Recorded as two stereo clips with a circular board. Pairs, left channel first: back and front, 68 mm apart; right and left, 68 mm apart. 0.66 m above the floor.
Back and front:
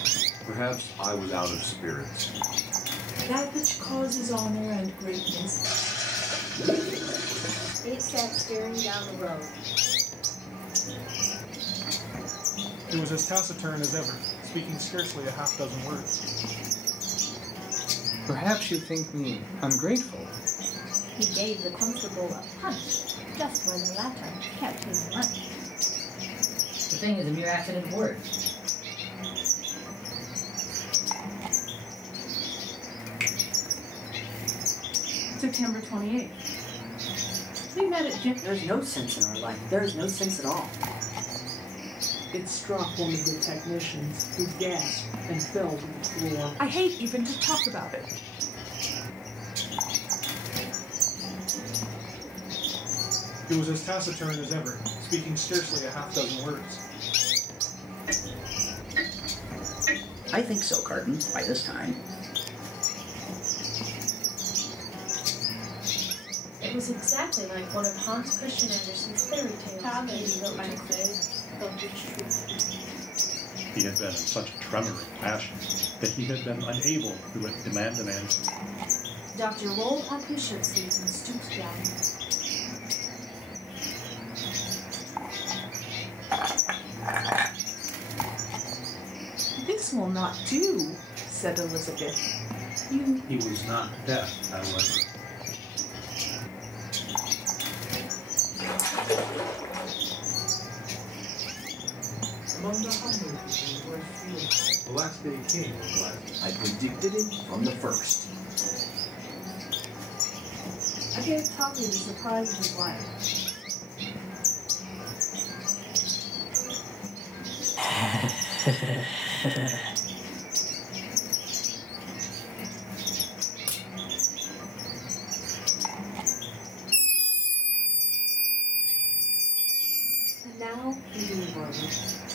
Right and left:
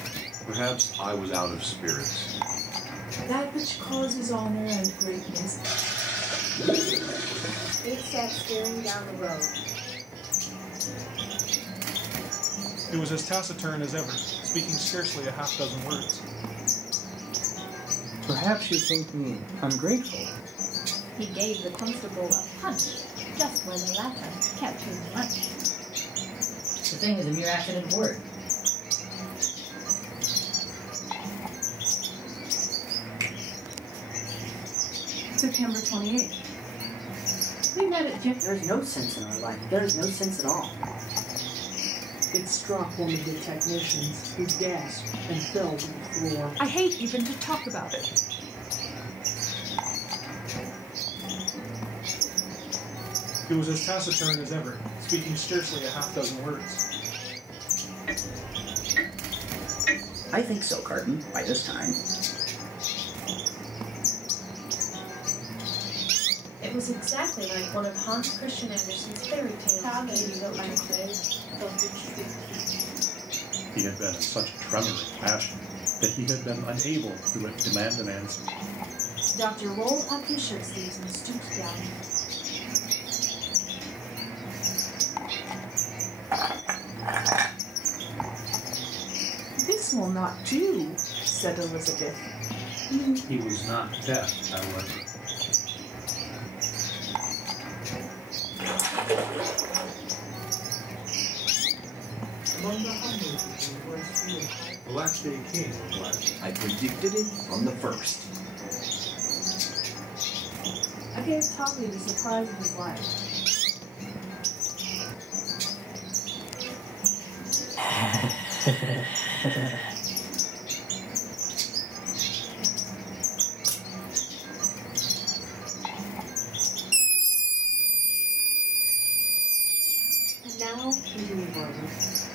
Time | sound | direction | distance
0.5 | a man speaking | 165° left | 0.7 m
3.3 | a woman speaking | 65° right | 1.7 m
5.6 | a toilet flushing | 20° right | 2 m
7.8 | a woman speaking | 60° right | 2.5 m
12.9 | a man speaking | 5° right | 0.6 m
18.3 | a man speaking | 90° left | 0.7 m
21.2 | a woman speaking | 40° left | 0.9 m
26.9 | a man speaking | 60° right | 2.5 m
33.2 | a finger snap | 85° left | 1.2 m
35.4 | a woman speaking | 70° left | 1.4 m
38.4 | a man speaking | 85° right | 1.1 m
42.3 | a woman speaking | 70° left | 1.0 m
46.6 | a woman speaking | 35° right | 0.5 m
53.5 | a man speaking | 125° right | 0.9 m
58.1 | ticking | 15° right | 1.7 m
60.3 | a man speaking | 75° left | 0.7 m
66.6 | a woman speaking | 40° right | 2 m
69.8 | a woman speaking | 100° left | 1.3 m
73.8 | a man speaking | 115° left | 0.6 m
79.3 | a woman speaking | 45° right | 1.4 m
86.3 | a clink | 55° left | 0.6 m
89.6 | a woman speaking | 75° right | 0.8 m
93.3 | a man speaking | 60° right | 2 m
98.6 | a splash | 140° left | 0.7 m
102.5 | a woman speaking | 55° right | 2 m
104.9 | a man speaking | 10° left | 1.7 m
106.4 | a man speaking | 25° left | 0.9 m
111.1 | a woman speaking | 70° right | 1.9 m
117.8 | laughter | 100° right | 0.5 m
123.7 | a crack | 115° right | 1.1 m
126.9 | a scream | 160° left | 0.6 m
130.4 | a woman speaking | 20° left | 1.2 m